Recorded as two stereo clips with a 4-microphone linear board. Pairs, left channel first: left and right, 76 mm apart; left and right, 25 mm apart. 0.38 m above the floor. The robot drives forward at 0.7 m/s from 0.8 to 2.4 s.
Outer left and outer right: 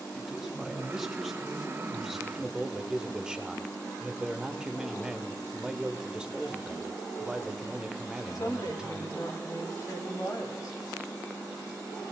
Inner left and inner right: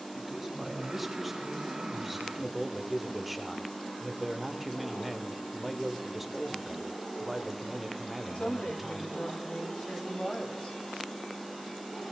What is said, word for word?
It is my mistress Louise. Makovlich is a good shot, and if there are not too many men, you might be able to dispose of them, provided they can only come at him one at a time. Someday thirty miles.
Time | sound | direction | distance
0.1 | a man speaking | 5° right (ahead or behind) | 3.5 m
2.4 | a man speaking | 10° right (ahead or behind) | 0.9 m
8.3 | a woman speaking | 50° left (ahead or behind) | 2.5 m